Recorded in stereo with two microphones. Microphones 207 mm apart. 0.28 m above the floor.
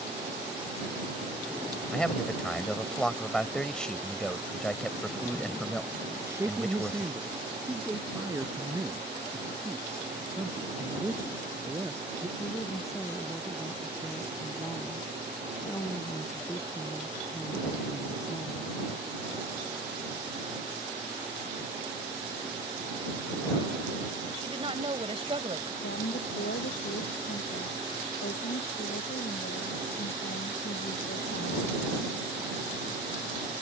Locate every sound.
1.9 s a man speaking: 5° left (ahead or behind)
6.1 s a man speaking: 15° right (ahead or behind)
12.4 s a woman speaking: 15° left (ahead or behind)
24.4 s a woman speaking: 30° right (ahead or behind)
25.8 s a woman speaking: 75° left (ahead or behind)